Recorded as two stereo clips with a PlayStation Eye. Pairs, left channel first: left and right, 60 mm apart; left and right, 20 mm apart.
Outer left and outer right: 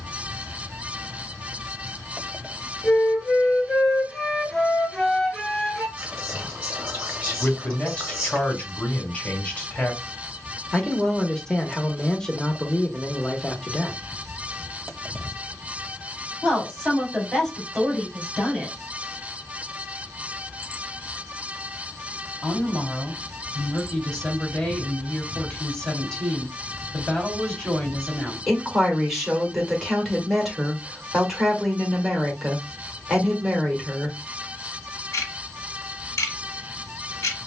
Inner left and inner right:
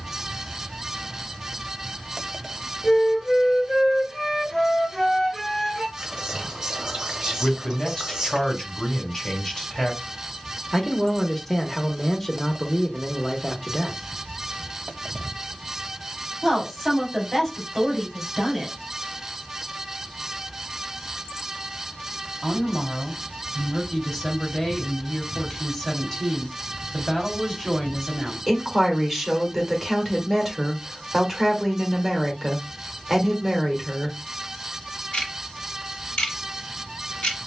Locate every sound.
2.8 s a flute: 10° left (ahead or behind), 2 m
6.0 s whispering: 20° right (ahead or behind), 1.2 m
7.4 s a man speaking: 20° left (ahead or behind), 2.0 m
10.7 s a man speaking: 10° left (ahead or behind), 0.9 m
16.4 s a woman speaking: 5° right (ahead or behind), 3 m
22.4 s a woman speaking: 10° left (ahead or behind), 2.0 m
28.5 s a woman speaking: 5° right (ahead or behind), 1.5 m
35.1 s ticking: 55° left (ahead or behind), 1.5 m